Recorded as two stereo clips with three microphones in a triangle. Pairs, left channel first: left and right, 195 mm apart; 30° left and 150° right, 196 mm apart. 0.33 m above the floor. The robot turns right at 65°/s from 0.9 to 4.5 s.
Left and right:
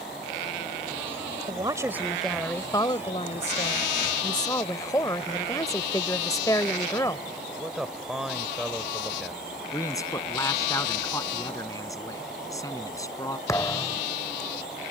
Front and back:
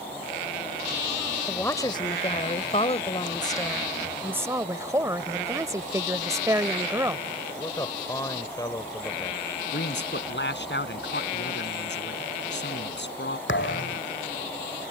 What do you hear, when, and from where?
1.5 s a woman speaking: 50° right; by 7.2 s 150° left
7.5 s a man speaking: 5° right
9.7 s a man speaking: 20° left
13.5 s a thud: 15° left